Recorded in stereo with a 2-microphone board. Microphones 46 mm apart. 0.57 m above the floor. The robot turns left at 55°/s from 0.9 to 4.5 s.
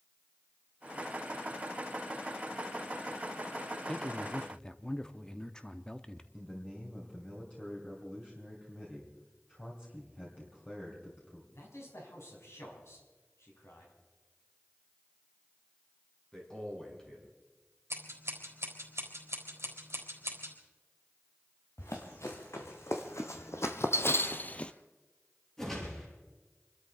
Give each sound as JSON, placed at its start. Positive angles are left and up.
{"t": 3.9, "sound": "a man speaking", "side_deg": 20, "distance_m": 0.7}
{"t": 6.3, "sound": "a man speaking", "side_deg": 25, "distance_m": 3.0}
{"t": 11.5, "sound": "a man speaking", "side_deg": 70, "distance_m": 4.5}
{"t": 16.3, "sound": "a man speaking", "side_deg": 15, "distance_m": 5.0}
{"t": 17.9, "sound": "scissors", "side_deg": -65, "distance_m": 4.0}
{"t": 21.8, "sound": "running footsteps", "side_deg": 75, "distance_m": 3.5}
{"t": 25.6, "sound": "a whoosh", "side_deg": 15, "distance_m": 6.0}